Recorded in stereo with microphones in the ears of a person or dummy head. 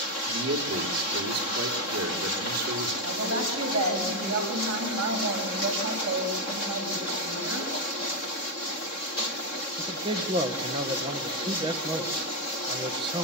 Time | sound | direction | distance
0.2 | a man speaking | 80° right | 4 m
3.0 | a woman speaking | 80° right | 9 m
9.8 | a man speaking | 25° right (ahead or behind) | 1.9 m